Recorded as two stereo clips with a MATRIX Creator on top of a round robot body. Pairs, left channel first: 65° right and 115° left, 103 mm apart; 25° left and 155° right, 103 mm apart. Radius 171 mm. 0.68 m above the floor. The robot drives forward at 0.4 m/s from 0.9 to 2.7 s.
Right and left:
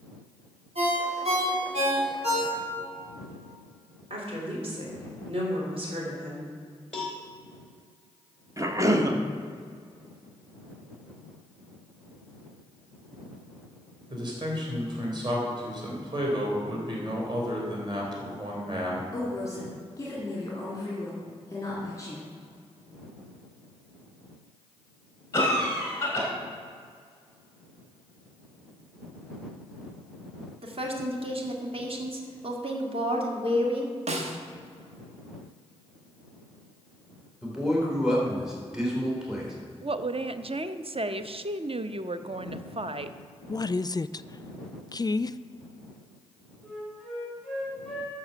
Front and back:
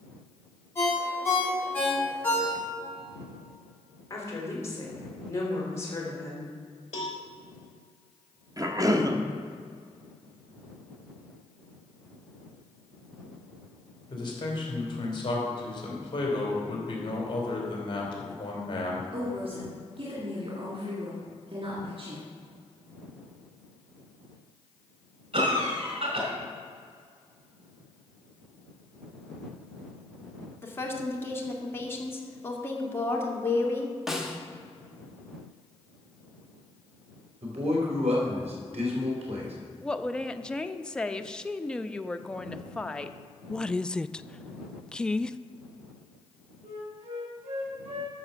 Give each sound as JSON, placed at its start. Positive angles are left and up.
{"t": 0.8, "sound": "a ringtone", "azimuth_deg": 90, "distance_m": 4.0}
{"t": 4.1, "sound": "a woman speaking", "azimuth_deg": 85, "distance_m": 4.0}
{"t": 6.9, "sound": "a cowbell", "azimuth_deg": 15, "distance_m": 0.5}
{"t": 8.6, "sound": "a cough", "azimuth_deg": 160, "distance_m": 1.6}
{"t": 14.1, "sound": "a man speaking", "azimuth_deg": 65, "distance_m": 3.5}
{"t": 19.1, "sound": "a woman speaking", "azimuth_deg": -125, "distance_m": 2.5}
{"t": 25.3, "sound": "a cough", "azimuth_deg": -135, "distance_m": 4.0}
{"t": 30.6, "sound": "a woman speaking", "azimuth_deg": 90, "distance_m": 2.0}
{"t": 34.1, "sound": "a snare drum", "azimuth_deg": 115, "distance_m": 1.2}
{"t": 37.4, "sound": "a man speaking", "azimuth_deg": -165, "distance_m": 3.5}
{"t": 39.8, "sound": "a woman speaking", "azimuth_deg": 105, "distance_m": 0.7}
{"t": 43.5, "sound": "a woman speaking", "azimuth_deg": -55, "distance_m": 0.5}
{"t": 46.6, "sound": "a flute", "azimuth_deg": -150, "distance_m": 3.5}